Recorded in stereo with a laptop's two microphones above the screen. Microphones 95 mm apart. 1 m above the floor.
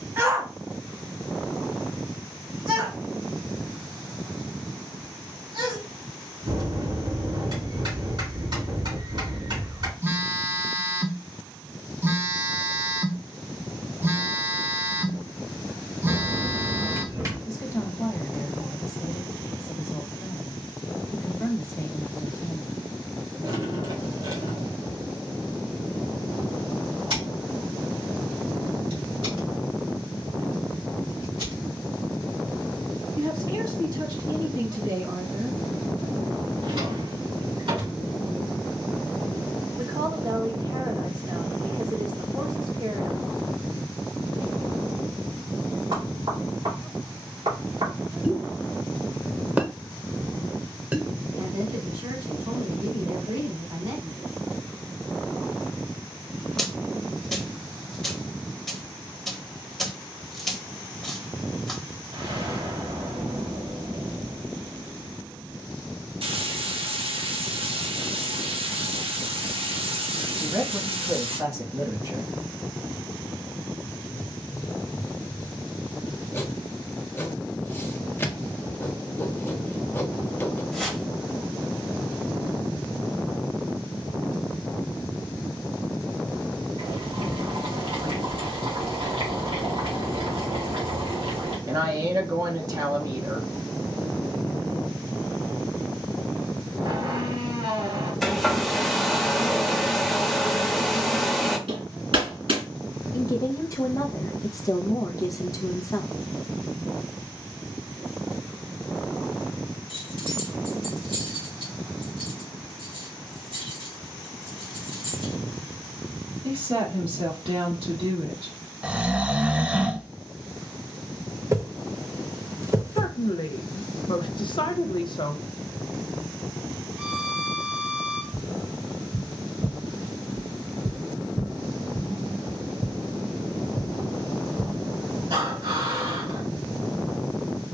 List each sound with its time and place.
0.2 s a shout: 25° right (ahead or behind), 0.9 m; by 5.8 s 60° right (ahead or behind), 3 m
6.5 s a bell: 60° right (ahead or behind), 2.5 m
10.0 s a phone buzzing: 25° right (ahead or behind), 0.6 m
16.1 s a bell: 40° right (ahead or behind), 1.1 m
17.4 s a woman speaking: 35° left (ahead or behind), 1.4 m
23.4 s dripping: 50° right (ahead or behind), 1.8 m
27.1 s scissors: 75° right (ahead or behind), 2 m
33.1 s a woman speaking: 50° right (ahead or behind), 1.5 m
36.6 s a drawer: 75° right (ahead or behind), 2.5 m
39.8 s a woman speaking: 50° right (ahead or behind), 1.3 m
45.9 s knocking: 75° right (ahead or behind), 3 m
48.2 s a pop: 15° right (ahead or behind), 1.1 m
51.3 s a woman speaking: 85° right, 2.5 m
56.6 s a dropped coin: 5° left (ahead or behind), 1.0 m
62.1 s an explosion: 70° right (ahead or behind), 3 m
66.2 s frying: 80° right, 0.7 m
70.4 s a man speaking: 40° right (ahead or behind), 1.2 m
73.8 s writing: 25° left (ahead or behind), 0.8 m
80.7 s a whoosh: 5° left (ahead or behind), 1.0 m
86.8 s boiling: 75° right (ahead or behind), 2.5 m
91.7 s a woman speaking: 40° right (ahead or behind), 0.9 m
96.8 s a squeak: 80° right, 2 m
98.2 s a hair dryer: centre (ahead or behind), 0.8 m
101.7 s hammering: 75° right (ahead or behind), 3 m
103.1 s a woman speaking: 35° left (ahead or behind), 0.6 m
109.9 s keys jangling: 75° right (ahead or behind), 2.5 m
116.4 s a woman speaking: 80° right, 2 m
118.8 s snoring: 15° right (ahead or behind), 0.5 m
121.5 s a whoosh: 35° right (ahead or behind), 0.6 m
123.0 s a woman speaking: 60° left (ahead or behind), 0.5 m
127.0 s a violin: 15° right (ahead or behind), 1.0 m
128.3 s tapping: 75° right (ahead or behind), 1.7 m
135.3 s breathing: 70° right (ahead or behind), 2 m